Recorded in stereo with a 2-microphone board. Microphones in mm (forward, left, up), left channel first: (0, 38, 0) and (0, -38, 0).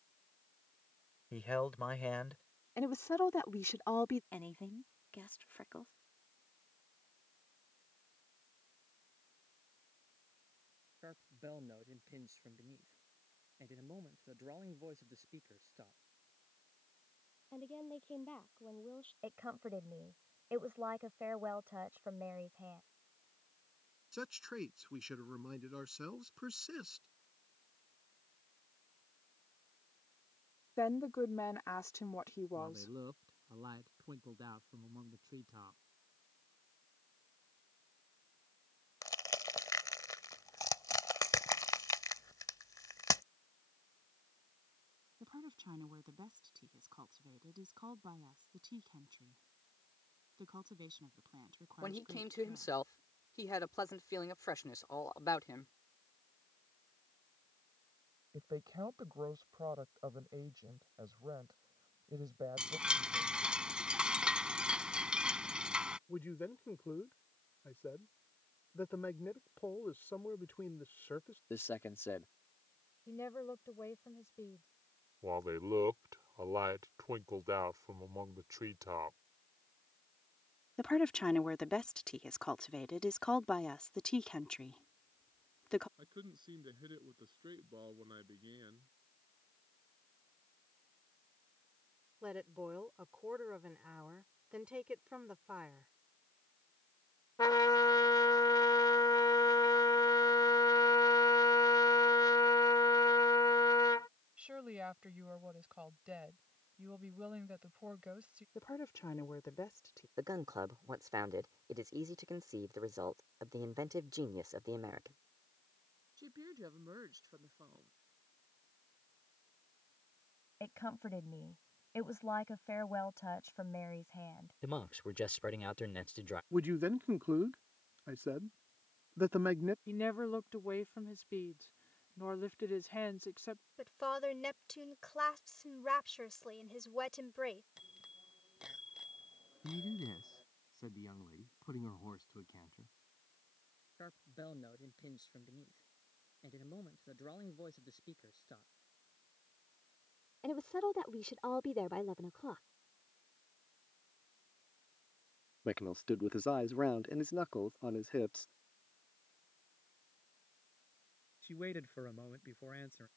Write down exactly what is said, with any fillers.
He held my hand. And it was settled that we should all be anything, guessed Freckles. Sharp bell note impinged from beneath, and in a moment the drawling voice of the speaker stopped. And again they came back when Will... Sh- it comforted me. It was like a farewell touch from Mary's hand. Such traits, we should have reminded ourselves, persist. Then the good man asked him what he was. While they looked, a light twinkled out from among the treetops. The part of China where the best tea is cultivated is called by us the tea country. The cultivation of the plant requires... When he came to himself, he had a pleasant feeling of freshness all about him. If they count the gross product of an agent as rent, it is bad bookkeeping. Would you then conclude, I said, that the magnetic pole is somewhere between the surface... The second said. He never looked away from his beads. While they looked, a light twinkled out from among the treetops. The part of China where the best tea is cultivated is called by us the tea country. The I couldn't seem to hit it with a straight ball when I began. Let it boil a quarter of an hour, then take it from the fire. Surely after you are what is called dead, you will be willing that the poor ghosts... The part of China where the best tea... The Gun Club, once founded, it is easy to conceive the result of the inventive genius of the American. She appeared to have emerged from the foam. It comforted me. It was like a farewell touch from Mary's hand. The monks were just spreading out their nets to dry. Would you then conclude, I said, that the magnet... He never looked away from his beads, nor lifted his hands except... But Father Neptune clasps him rapturously in his wet embrace. Can you do this? Said the young lady, putting her horse to a canter. Sharp bell note impinged from beneath, and in a moment the drawling voice of the speaker stopped. And it was settled that we should all be there by eleven o'clock. Macnell stood with his eyes round and his knuckles on his hips. She waited for a moment before answering.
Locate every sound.
1.3 s a man speaking: 15° left (ahead or behind)
2.8 s a woman speaking: 35° left (ahead or behind)
4.3 s a woman speaking: 25° left (ahead or behind)
11.0 s a man speaking: 45° right (ahead or behind)
17.5 s a woman speaking: 15° left (ahead or behind)
19.2 s a woman speaking: 25° right (ahead or behind)
24.1 s a man speaking: 5° right (ahead or behind)
30.8 s a woman speaking: 40° left (ahead or behind)
32.5 s a man speaking: 65° right (ahead or behind)
39.0 s crushing: 50° left (ahead or behind)
45.2 s a woman speaking: 75° right (ahead or behind)
51.8 s a man speaking: 50° left (ahead or behind)
58.3 s a woman speaking: 65° right (ahead or behind)
62.6 s a chime: 10° right (ahead or behind)
66.1 s a man speaking: 30° left (ahead or behind)
71.5 s a man speaking: 30° left (ahead or behind)
73.1 s a woman speaking: 40° left (ahead or behind)
75.2 s a man speaking: 50° right (ahead or behind)
80.8 s a woman speaking: 10° left (ahead or behind)
86.0 s a man speaking: 80° right
92.2 s a woman speaking: 15° right (ahead or behind)
97.4 s a trumpet: 60° left (ahead or behind)
104.4 s a woman speaking: 15° right (ahead or behind)
108.5 s a woman speaking: 50° left (ahead or behind)
110.2 s a man speaking: 55° right (ahead or behind)
116.2 s a woman speaking: 55° right (ahead or behind)
120.6 s a woman speaking: 40° left (ahead or behind)
124.6 s a man speaking: 20° left (ahead or behind)
126.5 s a man speaking: 30° right (ahead or behind)
129.9 s a woman speaking: 25° left (ahead or behind)
133.8 s a woman speaking: 5° left (ahead or behind)
137.8 s a bicycle bell: 10° right (ahead or behind)
139.6 s a man speaking: 60° left (ahead or behind)
144.0 s a man speaking: 65° left (ahead or behind)
150.4 s a woman speaking: 15° left (ahead or behind)
155.7 s a man speaking: 20° left (ahead or behind)
161.4 s a man speaking: 30° left (ahead or behind)